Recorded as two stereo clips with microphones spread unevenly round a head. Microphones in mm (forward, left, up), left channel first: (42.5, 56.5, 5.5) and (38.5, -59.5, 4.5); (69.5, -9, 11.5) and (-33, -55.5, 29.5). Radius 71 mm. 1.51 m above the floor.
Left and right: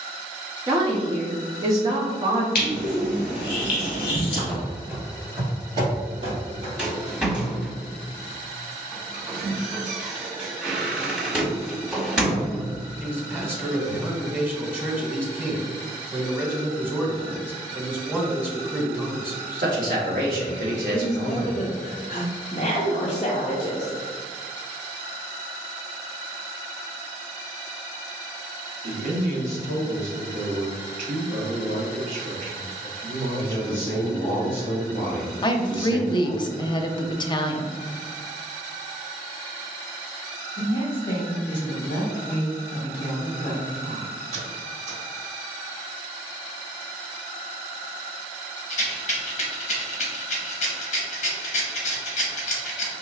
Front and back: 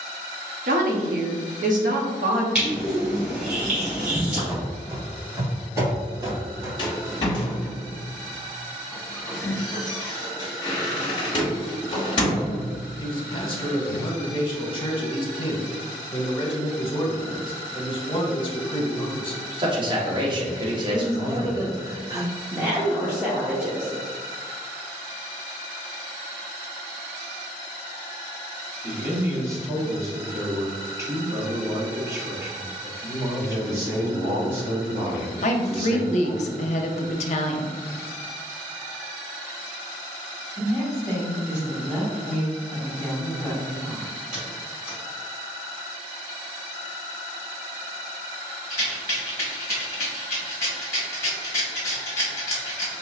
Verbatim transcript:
Donahue is not bothering you. He was pastor of the Congregational Church of East Canaan when the regiment was organized and was one of its recruiting officers. Such a separation could exist for... Men are savages. The Indians told us that there were two feather-like obstructions a few miles away. They have the same long, slender body. I am three leagues ahead of the battalion. The next station is in the left wing of the Gamma weapon car.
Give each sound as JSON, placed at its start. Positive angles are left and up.
{"t": 0.7, "sound": "a woman speaking", "azimuth_deg": -160, "distance_m": 0.7}
{"t": 2.5, "sound": "crushing", "azimuth_deg": 125, "distance_m": 2.0}
{"t": 4.5, "sound": "running footsteps", "azimuth_deg": 175, "distance_m": 1.6}
{"t": 6.8, "sound": "a rattle", "azimuth_deg": -10, "distance_m": 1.3}
{"t": 13.0, "sound": "a man speaking", "azimuth_deg": -20, "distance_m": 1.2}
{"t": 19.6, "sound": "a man speaking", "azimuth_deg": -110, "distance_m": 1.1}
{"t": 20.9, "sound": "a woman speaking", "azimuth_deg": 135, "distance_m": 0.6}
{"t": 22.5, "sound": "a woman speaking", "azimuth_deg": 135, "distance_m": 0.7}
{"t": 28.8, "sound": "a man speaking", "azimuth_deg": -95, "distance_m": 1.1}
{"t": 33.4, "sound": "a man speaking", "azimuth_deg": 160, "distance_m": 2.0}
{"t": 35.4, "sound": "a woman speaking", "azimuth_deg": 35, "distance_m": 0.5}
{"t": 40.5, "sound": "a woman speaking", "azimuth_deg": 125, "distance_m": 1.3}
{"t": 44.3, "sound": "a squeak", "azimuth_deg": -85, "distance_m": 1.6}
{"t": 48.7, "sound": "a rattle", "azimuth_deg": 100, "distance_m": 0.8}